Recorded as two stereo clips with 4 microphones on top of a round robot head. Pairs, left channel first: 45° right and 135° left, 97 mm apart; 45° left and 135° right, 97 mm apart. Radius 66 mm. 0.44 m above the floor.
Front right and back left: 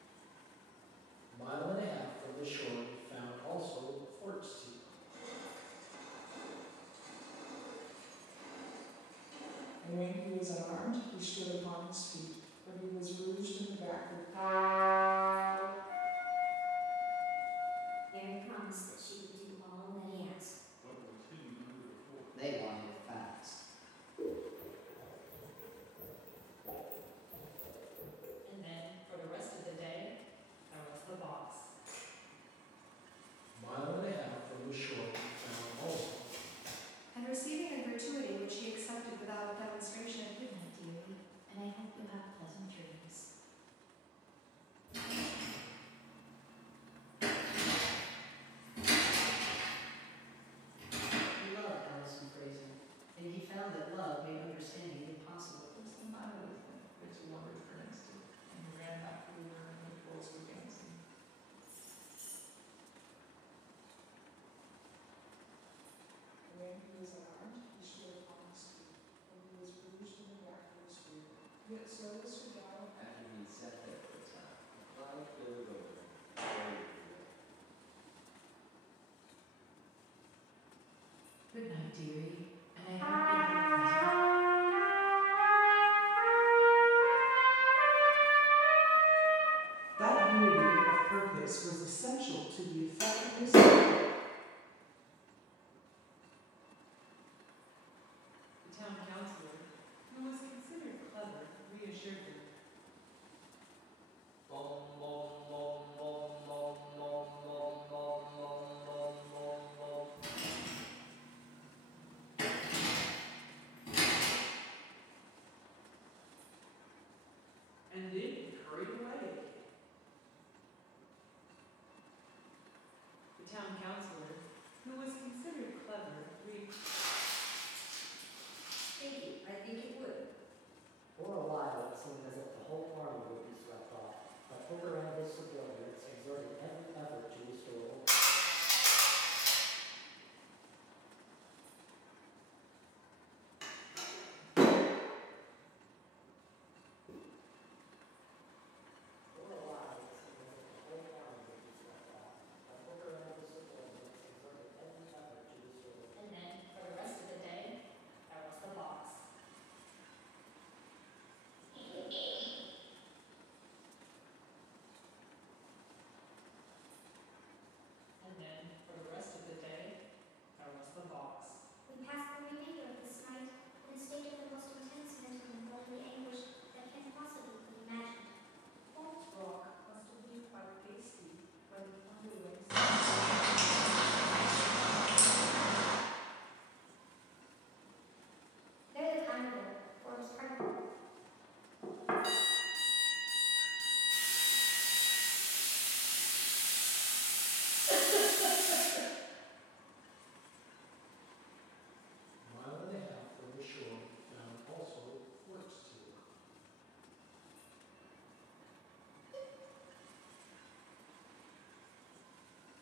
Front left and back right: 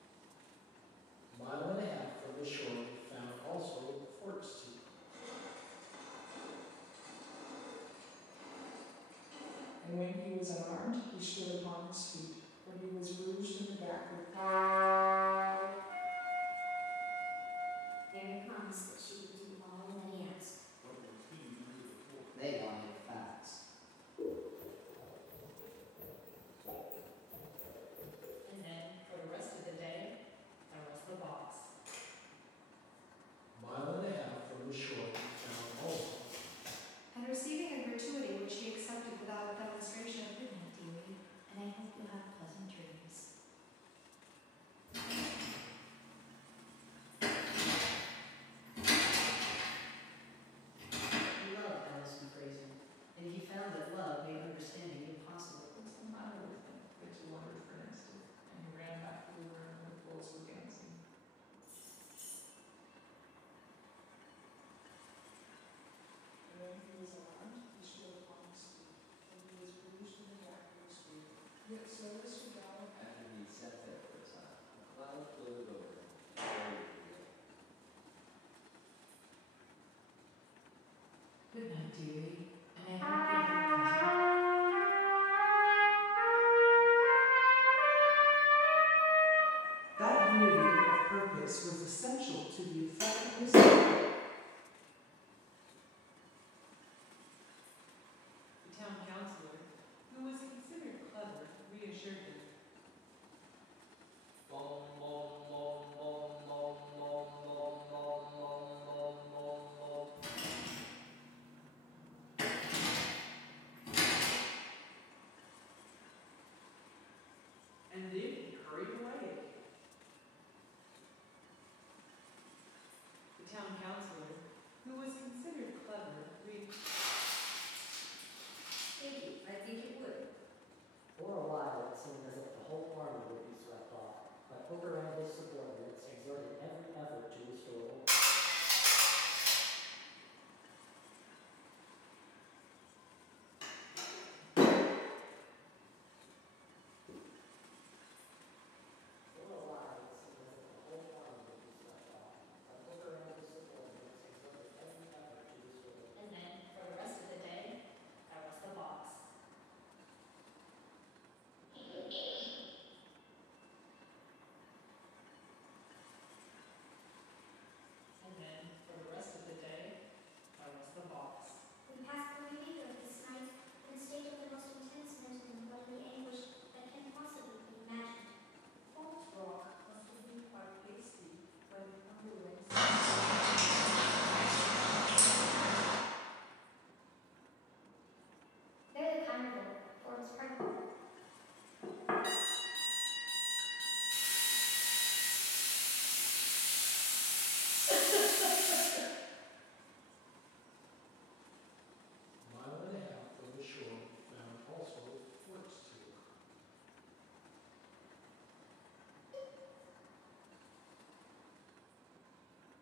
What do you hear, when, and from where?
1.3 s a man speaking: 70° left, 1.6 m
4.8 s crushing: 165° left, 1.1 m
9.8 s a woman speaking: 10° right, 0.9 m
14.3 s a trumpet: 155° right, 0.9 m
15.9 s a flute: 155° left, 0.9 m
18.1 s a woman speaking: 115° left, 1.0 m
20.8 s a man speaking: 10° left, 0.8 m
22.3 s a man speaking: 140° right, 0.9 m
24.2 s scissors: 15° left, 0.5 m
28.4 s a woman speaking: 50° left, 1.5 m
31.9 s a camera shutter: 15° left, 0.6 m
33.5 s a man speaking: 80° left, 1.9 m
35.1 s running footsteps: 35° left, 1.1 m; by 36.8 s 135° left, 0.9 m
37.1 s a woman speaking: 20° right, 0.7 m
40.4 s a woman speaking: 130° left, 1.0 m
44.9 s a rattle: 90° left, 1.0 m
51.4 s a man speaking: 70° left, 2.0 m
55.7 s a woman speaking: 160° left, 1.3 m
61.6 s keys jangling: 65° left, 1.5 m
66.4 s a woman speaking: 105° left, 1.5 m
73.0 s a man speaking: 65° left, 1.7 m
76.4 s a gunshot: 125° right, 0.7 m
81.5 s a woman speaking: 70° left, 1.9 m
83.0 s a trumpet: 45° left, 1.3 m
90.0 s a woman speaking: 150° left, 1.7 m
93.0 s a door slam: 80° right, 0.7 m
98.6 s a woman speaking: 115° left, 1.0 m
104.5 s singing: 105° right, 0.7 m
110.2 s a rattle: straight ahead, 0.5 m
117.9 s a woman speaking: 45° right, 1.5 m
123.4 s a woman speaking: 85° right, 0.8 m
126.7 s crumpling: 105° left, 1.0 m
129.0 s a woman speaking: 140° right, 1.4 m
131.2 s a man speaking: 35° left, 1.5 m
138.1 s a camera shutter: 80° right, 0.9 m
143.6 s a door slam: 50° left, 0.7 m
147.1 s a zipper: 70° left, 1.3 m
149.3 s a man speaking: 60° left, 1.7 m
156.1 s a woman speaking: 65° left, 1.8 m
161.7 s a squeak: 120° left, 1.0 m
168.2 s a woman speaking: 85° left, 1.5 m
171.9 s a woman speaking: 70° left, 1.6 m
178.8 s a woman speaking: 40° left, 1.4 m
182.7 s frying: 145° right, 0.8 m
188.9 s a woman speaking: 45° left, 1.5 m
190.6 s knocking: straight ahead, 0.6 m
192.2 s an alarm clock: 145° left, 0.6 m
194.1 s frying: 20° left, 1.2 m
197.9 s a giggle: 5° right, 1.5 m
202.4 s a man speaking: 5° right, 1.6 m
209.3 s a cowbell: 165° left, 1.4 m